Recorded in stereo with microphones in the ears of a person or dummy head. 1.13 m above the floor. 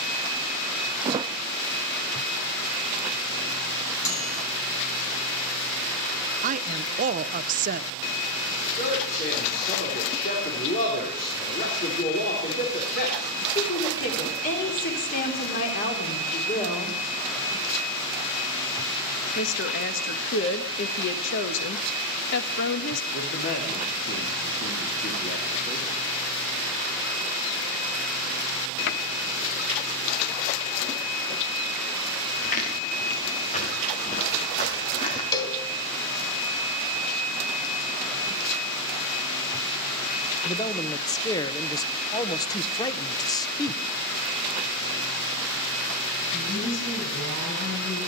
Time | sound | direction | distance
1.1 | a thud | 25° right (ahead or behind) | 0.5 m
4.0 | a microwave | 20° left (ahead or behind) | 9 m
6.4 | a woman speaking | 40° right (ahead or behind) | 0.7 m
8.8 | a man speaking | 45° left (ahead or behind) | 4 m
13.6 | a woman speaking | 45° left (ahead or behind) | 3.5 m
19.4 | a woman speaking | 60° left (ahead or behind) | 1.4 m
23.1 | a man speaking | 50° left (ahead or behind) | 3 m
28.9 | a cupboard door | 60° left (ahead or behind) | 1.1 m
32.4 | footsteps | 45° left (ahead or behind) | 5.5 m
35.3 | a cowbell | 20° left (ahead or behind) | 2.5 m
40.4 | a man speaking | 20° left (ahead or behind) | 0.9 m
46.3 | a woman speaking | 85° left | 6.5 m